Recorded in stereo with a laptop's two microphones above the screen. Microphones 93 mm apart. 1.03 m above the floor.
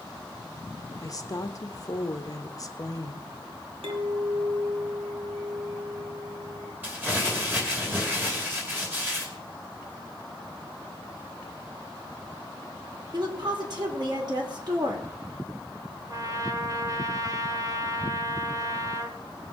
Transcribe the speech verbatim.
I started forward and exclaimed, "You look positively at death's door."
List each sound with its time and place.
1.0 s a woman speaking: 40° left (ahead or behind), 1.4 m
3.8 s a clink: 80° right, 2 m
6.8 s crumpling: 20° right (ahead or behind), 2.5 m
13.1 s a woman speaking: 55° right (ahead or behind), 4 m
16.1 s a trumpet: 35° right (ahead or behind), 1.1 m